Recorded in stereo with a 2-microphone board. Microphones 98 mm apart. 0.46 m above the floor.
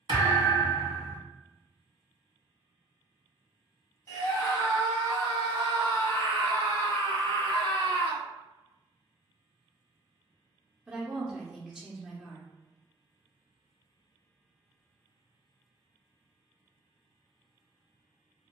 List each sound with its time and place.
0.1 s a thud: 50° left (ahead or behind), 1.3 m
4.1 s a scream: 40° left (ahead or behind), 1.7 m
10.9 s a woman speaking: 5° right (ahead or behind), 0.7 m